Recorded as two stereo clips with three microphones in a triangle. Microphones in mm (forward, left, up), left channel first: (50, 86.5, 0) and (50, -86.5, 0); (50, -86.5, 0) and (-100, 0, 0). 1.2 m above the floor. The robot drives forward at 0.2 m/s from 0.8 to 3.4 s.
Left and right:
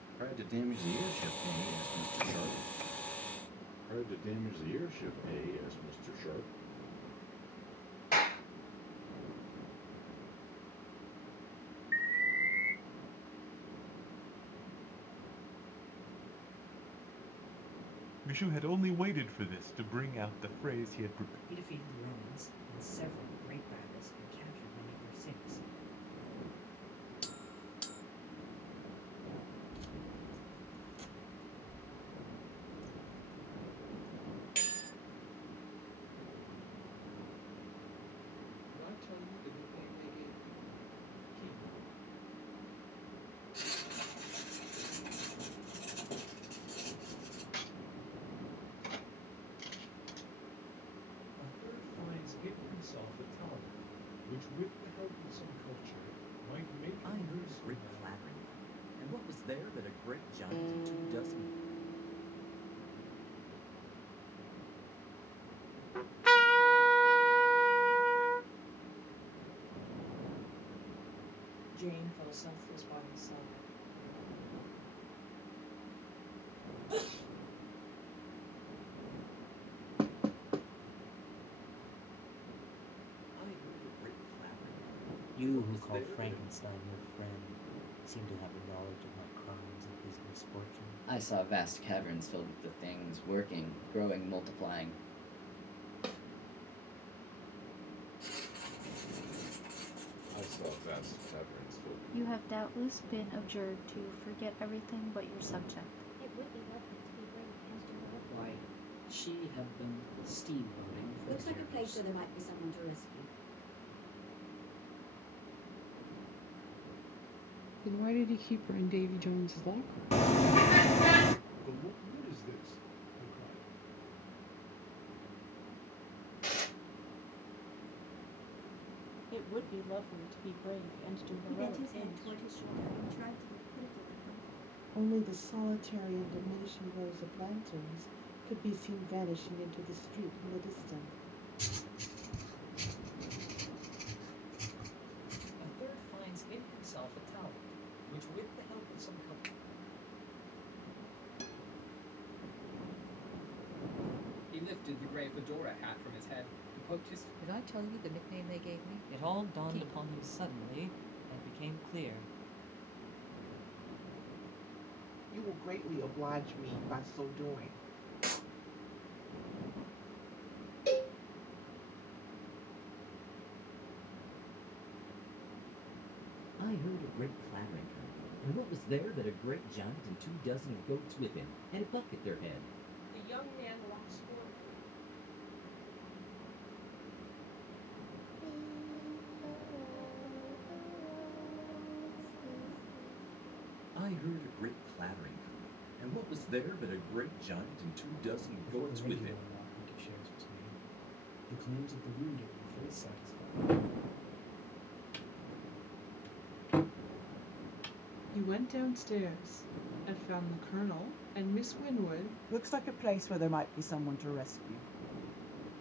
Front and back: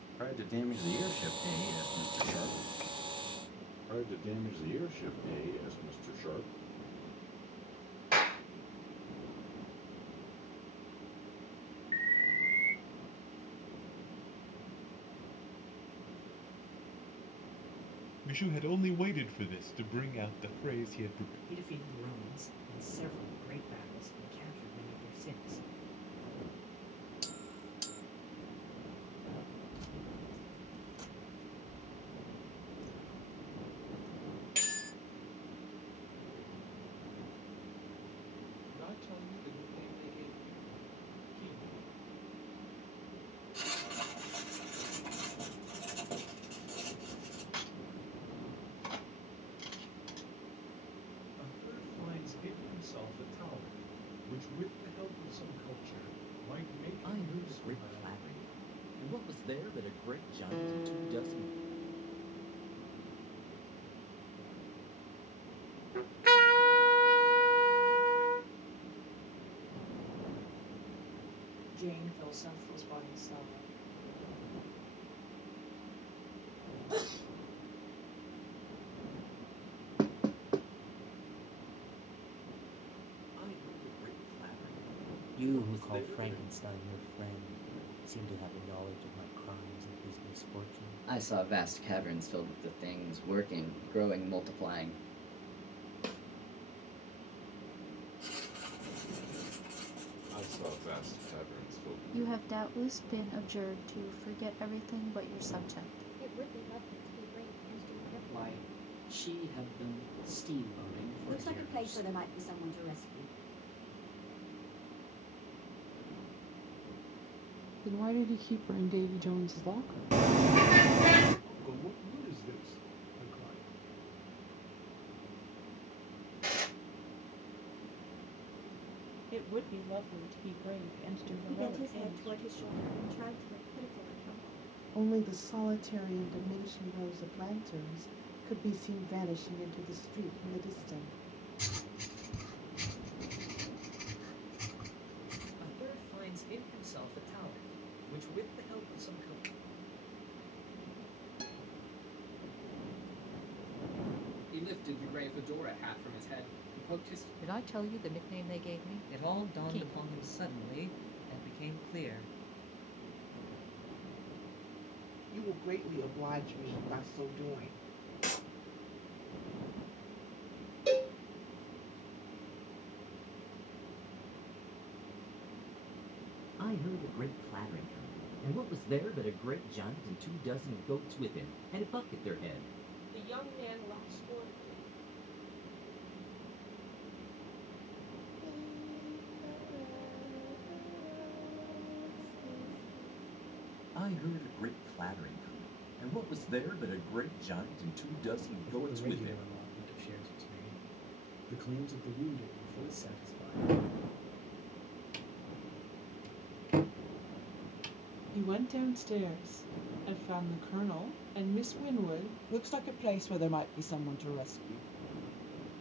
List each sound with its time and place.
0.2 s a man speaking: 105° right, 1.2 m; by 2.6 s 120° right, 1.3 m
3.9 s a man speaking: 95° left, 2.5 m
8.1 s a clap: 120° left, 3 m
11.9 s an alarm: 160° right, 0.7 m
18.2 s a man speaking: 15° right, 0.6 m
21.5 s a man speaking: 110° left, 2.5 m
27.2 s a bell: 175° left, 0.9 m
29.7 s keys jangling: 140° right, 1.0 m
34.5 s a bell: 120° left, 2.0 m
38.7 s a woman speaking: 110° left, 2 m
43.5 s writing: 95° left, 2.5 m
47.5 s a crack: 90° left, 2 m
51.4 s a man speaking: 125° left, 2.5 m
57.0 s a man speaking: 155° right, 0.9 m
60.5 s a guitar: 70° left, 0.8 m
66.0 s a trumpet: 175° left, 0.7 m
71.7 s a woman speaking: 105° left, 3.5 m
76.9 s a sneeze: 145° right, 0.6 m
80.0 s knocking: 145° right, 0.8 m
83.4 s a man speaking: 105° left, 1.7 m
85.4 s a man speaking: 115° left, 0.6 m
91.1 s a man speaking: 130° left, 1.2 m
96.0 s a snare drum: 170° right, 1.4 m
98.2 s writing: 110° left, 2 m
100.3 s a man speaking: 110° left, 1.8 m
102.1 s a woman speaking: 135° left, 0.5 m
106.2 s a woman speaking: 125° left, 2.5 m
108.3 s a man speaking: 90° left, 3 m
111.3 s a woman speaking: 120° left, 2.5 m
117.8 s a woman speaking: 85° left, 0.5 m
120.1 s a bird: 125° left, 0.6 m
121.5 s a man speaking: 115° left, 2.5 m
126.4 s dishes clattering: 125° left, 1.8 m
129.3 s a woman speaking: 135° left, 0.8 m
131.5 s a woman speaking: 90° left, 3 m
134.9 s a woman speaking: 140° right, 1.1 m
141.6 s writing: 130° right, 1.8 m
145.6 s a man speaking: 140° left, 1.9 m
149.4 s a finger snap: 175° right, 1.1 m
151.4 s a guitar: 110° left, 0.7 m
154.5 s a man speaking: 130° left, 2.5 m
157.4 s a woman speaking: 115° right, 0.6 m
159.1 s a man speaking: 40° right, 0.8 m
165.3 s a woman speaking: 170° left, 1.2 m
168.2 s a clap: 65° right, 0.9 m
170.9 s a cowbell: 100° left, 1.9 m
176.6 s a man speaking: 70° left, 1.2 m
183.1 s a woman speaking: 90° left, 1.4 m
188.4 s singing: 165° left, 1.3 m
193.9 s a man speaking: 105° right, 1.2 m
198.7 s a man speaking: 130° left, 2.5 m
203.7 s a cupboard door: 165° left, 0.6 m
208.3 s a woman speaking: 100° left, 1.0 m
212.5 s a woman speaking: 15° left, 0.6 m